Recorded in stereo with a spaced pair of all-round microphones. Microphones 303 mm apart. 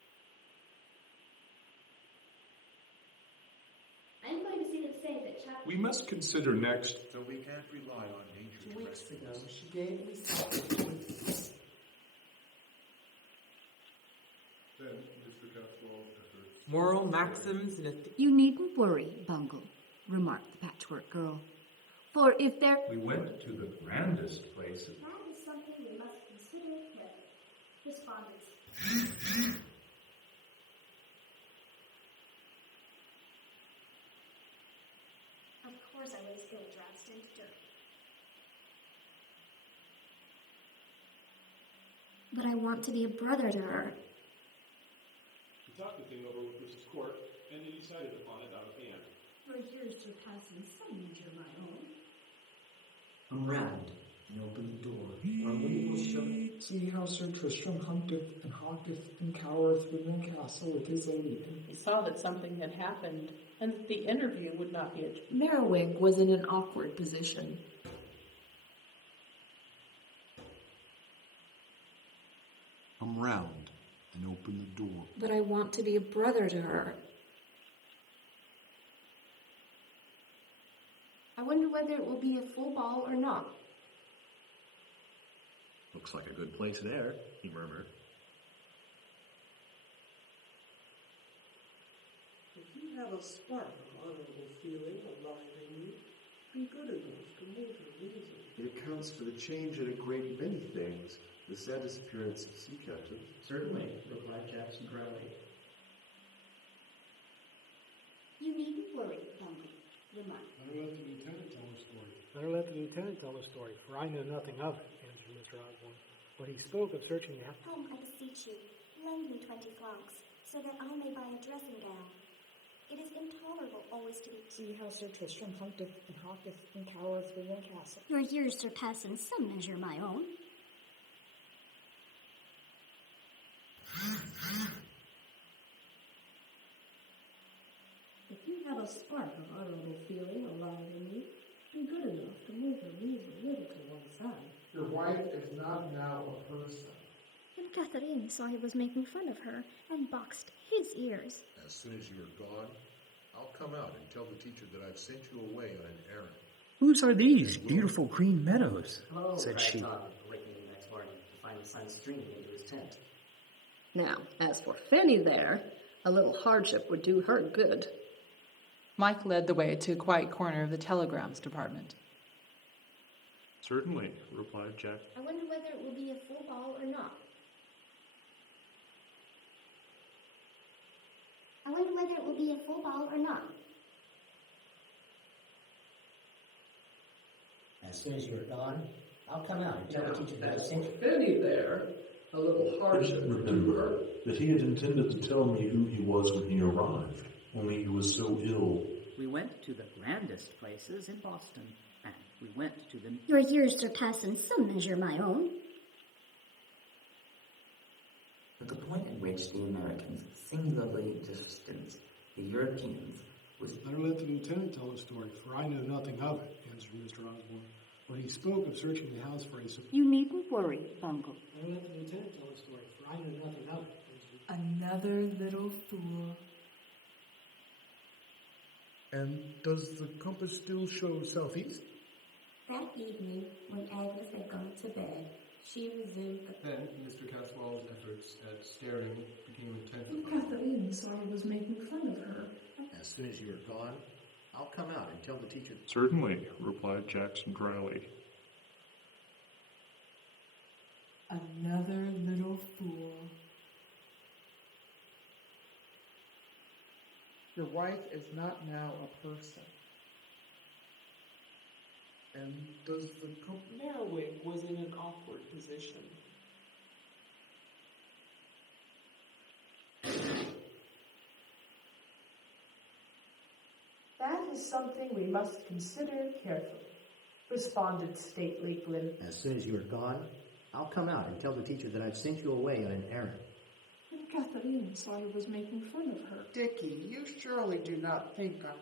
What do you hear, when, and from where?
4.2 s a woman speaking: 35° right (ahead or behind), 8 m
5.7 s a man speaking: 85° right, 1.5 m
7.1 s a man speaking: 50° right (ahead or behind), 1.8 m
8.6 s a woman speaking: centre (ahead or behind), 6 m
10.0 s tape being pulled: 55° left (ahead or behind), 4 m
14.8 s a man speaking: 45° right (ahead or behind), 5.5 m
16.7 s a woman speaking: 65° left (ahead or behind), 1.5 m
18.2 s a woman speaking: 55° right (ahead or behind), 0.6 m
22.9 s a man speaking: 85° left, 4.5 m
25.0 s a woman speaking: 75° right (ahead or behind), 7 m
28.7 s a phone buzzing: 35° right (ahead or behind), 2 m
35.6 s a woman speaking: 80° left, 4.5 m
42.3 s a woman speaking: 45° left (ahead or behind), 1.2 m
45.7 s a man speaking: 25° right (ahead or behind), 3.5 m
49.4 s a woman speaking: 65° right (ahead or behind), 4 m
53.3 s a man speaking: 75° right (ahead or behind), 5.5 m
55.2 s a phone buzzing: 75° right (ahead or behind), 0.8 m
56.6 s a woman speaking: 70° left (ahead or behind), 3.5 m
61.7 s a woman speaking: 25° left (ahead or behind), 2 m
65.3 s a woman speaking: 55° left (ahead or behind), 1.1 m
67.8 s a thud: 40° right (ahead or behind), 8 m
73.0 s a man speaking: 65° right (ahead or behind), 0.8 m
75.2 s a woman speaking: 35° right (ahead or behind), 1.0 m
81.4 s a woman speaking: 60° left (ahead or behind), 1.8 m
85.9 s a man speaking: 60° right (ahead or behind), 0.9 m
92.5 s a woman speaking: 45° left (ahead or behind), 5 m
98.6 s a man speaking: 50° left (ahead or behind), 6 m
103.4 s a man speaking: 50° right (ahead or behind), 6.5 m
108.4 s a woman speaking: 35° left (ahead or behind), 4 m
110.6 s a man speaking: 35° left (ahead or behind), 2 m
112.3 s a man speaking: 5° right (ahead or behind), 1.1 m
117.6 s a woman speaking: 60° left (ahead or behind), 2.5 m
124.5 s a woman speaking: 20° right (ahead or behind), 1.5 m
128.1 s a woman speaking: 80° left, 0.6 m
133.8 s a phone buzzing: 70° left (ahead or behind), 3 m
138.3 s a woman speaking: 85° left, 3 m
144.7 s a woman speaking: 55° right (ahead or behind), 6.5 m
147.6 s a woman speaking: 40° left (ahead or behind), 0.5 m
151.6 s a man speaking: 50° left (ahead or behind), 1.7 m
156.8 s a man speaking: 45° right (ahead or behind), 0.6 m
159.1 s a man speaking: 65° left (ahead or behind), 3 m
163.9 s a woman speaking: 60° right (ahead or behind), 0.6 m
169.0 s a woman speaking: centre (ahead or behind), 0.7 m
173.6 s a man speaking: 65° left (ahead or behind), 0.8 m
175.2 s a woman speaking: 35° left (ahead or behind), 2 m
181.7 s a woman speaking: 65° left (ahead or behind), 3.5 m
187.8 s a man speaking: 20° right (ahead or behind), 7 m
189.9 s a woman speaking: 55° right (ahead or behind), 8.5 m
192.9 s a man speaking: 35° left (ahead or behind), 6.5 m
199.2 s a man speaking: 45° right (ahead or behind), 0.8 m
203.3 s a woman speaking: 40° right (ahead or behind), 0.9 m
208.6 s a man speaking: 80° right, 2.5 m
213.8 s a man speaking: 80° left, 1.8 m
219.9 s a woman speaking: 5° left (ahead or behind), 1.0 m
221.5 s a man speaking: 65° left (ahead or behind), 5 m
224.5 s a woman speaking: 55° right (ahead or behind), 1.4 m
229.1 s a man speaking: 45° left (ahead or behind), 1.3 m
232.7 s a woman speaking: 65° left (ahead or behind), 4 m
236.6 s a man speaking: 70° right (ahead or behind), 3 m
240.1 s a woman speaking: 50° right (ahead or behind), 5 m
242.9 s a man speaking: 55° left (ahead or behind), 2.5 m
245.9 s a man speaking: 90° left, 0.9 m
251.3 s a woman speaking: 25° left (ahead or behind), 4.5 m
257.6 s a woman speaking: 30° left (ahead or behind), 0.7 m
262.3 s a man speaking: 45° right (ahead or behind), 1.9 m
263.7 s a woman speaking: 25° left (ahead or behind), 4 m
270.0 s an explosion: 45° right (ahead or behind), 6.5 m
274.2 s a woman speaking: 10° right (ahead or behind), 4 m
279.2 s a man speaking: 65° right (ahead or behind), 1.1 m
284.1 s a woman speaking: 80° left, 3 m
286.5 s a woman speaking: 40° right (ahead or behind), 2 m